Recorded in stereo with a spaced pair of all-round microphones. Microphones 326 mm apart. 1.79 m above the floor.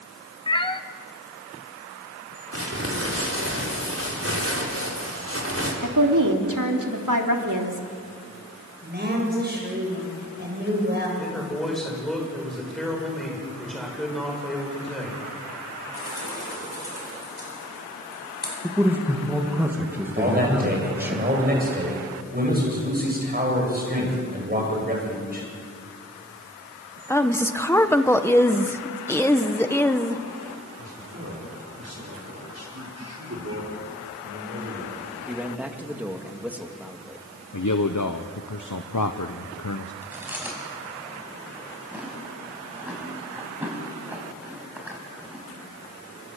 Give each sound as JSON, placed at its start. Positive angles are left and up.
{"t": 0.5, "sound": "a cat meowing", "side_deg": 15, "distance_m": 0.9}
{"t": 2.5, "sound": "crumpling", "side_deg": -45, "distance_m": 4.5}
{"t": 5.8, "sound": "a woman speaking", "side_deg": -70, "distance_m": 3.5}
{"t": 8.8, "sound": "a woman speaking", "side_deg": -30, "distance_m": 7.5}
{"t": 11.2, "sound": "a man speaking", "side_deg": 0, "distance_m": 8.0}
{"t": 15.9, "sound": "a bird", "side_deg": 75, "distance_m": 8.0}
{"t": 18.6, "sound": "a man speaking", "side_deg": -5, "distance_m": 2.5}
{"t": 20.2, "sound": "a man speaking", "side_deg": -30, "distance_m": 8.0}
{"t": 27.1, "sound": "a woman speaking", "side_deg": 5, "distance_m": 1.3}
{"t": 30.8, "sound": "a man speaking", "side_deg": -50, "distance_m": 5.5}
{"t": 35.3, "sound": "a man speaking", "side_deg": -5, "distance_m": 2.5}
{"t": 37.5, "sound": "a man speaking", "side_deg": 65, "distance_m": 1.1}
{"t": 40.0, "sound": "chewing", "side_deg": -5, "distance_m": 5.5}